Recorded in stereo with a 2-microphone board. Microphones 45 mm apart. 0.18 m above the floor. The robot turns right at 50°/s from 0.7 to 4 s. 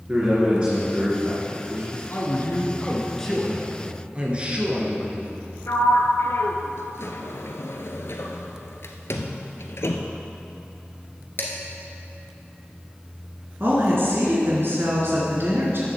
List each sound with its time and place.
0.1 s a man speaking: 155° right, 2.5 m; by 1.8 s 95° right, 2.5 m
1.9 s a man speaking: 105° left, 2 m; by 5.2 s 150° right, 2 m
5.7 s a sliding door: 75° left (ahead or behind), 0.9 m
11.4 s dishes clattering: 50° left (ahead or behind), 1.7 m
13.6 s a woman speaking: 55° right (ahead or behind), 2.5 m